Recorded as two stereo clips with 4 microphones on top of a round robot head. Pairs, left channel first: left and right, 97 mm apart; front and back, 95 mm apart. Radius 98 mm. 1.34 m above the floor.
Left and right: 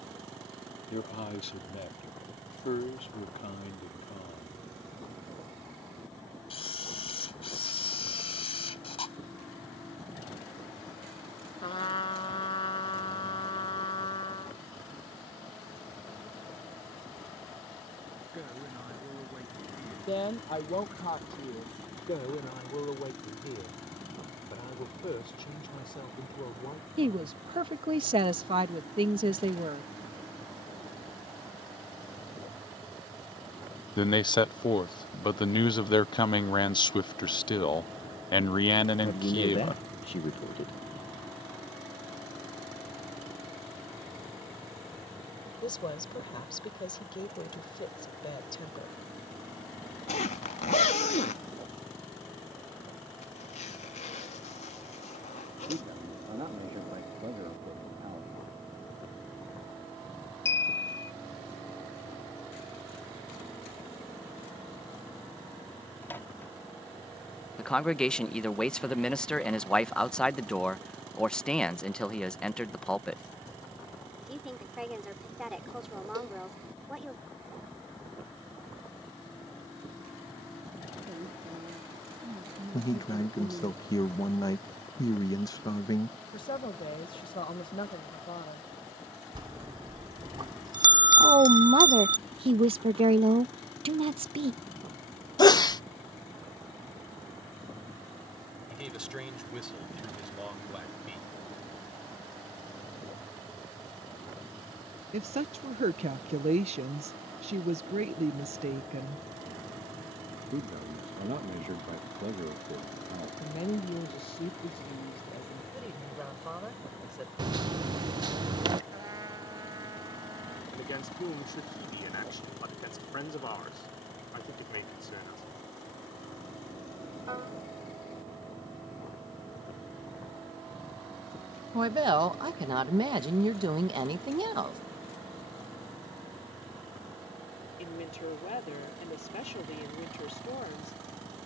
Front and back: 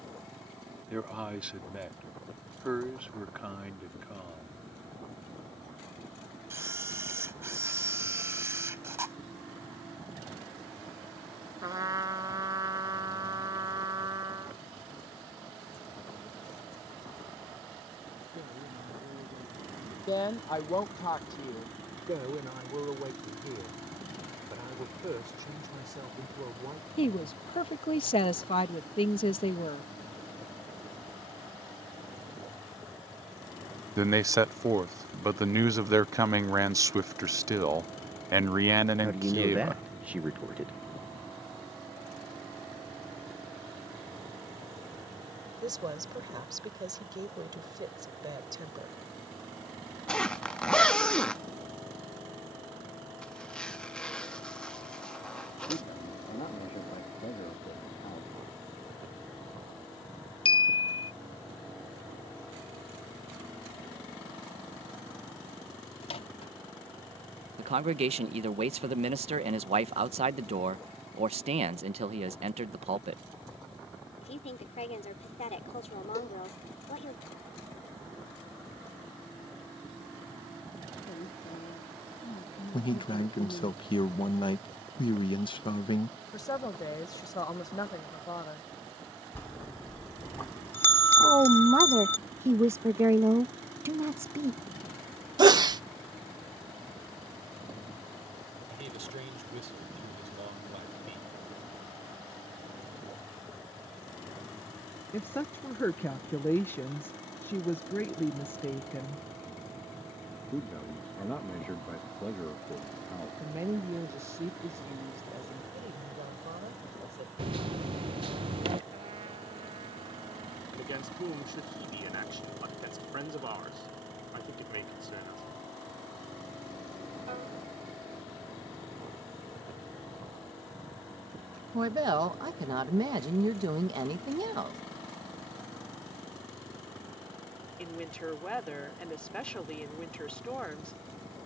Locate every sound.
0.9 s a man speaking: 100° left
6.5 s a camera shutter: 115° left
11.6 s a trumpet: 125° left
18.3 s a man speaking: 165° right
20.1 s a woman speaking: 45° left
22.1 s a man speaking: 125° left
27.0 s a woman speaking: 45° right
34.0 s a man speaking: 125° left
39.0 s a man speaking: 105° left
45.6 s a woman speaking: 130° left
50.1 s a zipper: 80° left
55.7 s a man speaking: 40° right
60.5 s a clink: 20° left
66.0 s a microwave: 15° left
67.6 s a man speaking: 175° left
74.2 s a woman speaking: 5° right
76.2 s a cowbell: 55° right
81.1 s a woman speaking: 35° right
82.7 s a man speaking: 35° left
86.3 s a woman speaking: 50° left
89.3 s a bell: 65° right
91.2 s a woman speaking: 115° right
95.4 s a sneeze: 135° left
98.7 s a man speaking: 170° right
105.1 s a woman speaking: 75° right
110.5 s a man speaking: 85° right
113.4 s a woman speaking: 115° left
115.7 s a man speaking: 170° right
117.4 s a microwave: 135° right
118.9 s a trumpet: 140° right
120.7 s a man speaking: 135° left
127.3 s a piano: 140° right
131.7 s a woman speaking: 130° right
137.8 s a woman speaking: 75° left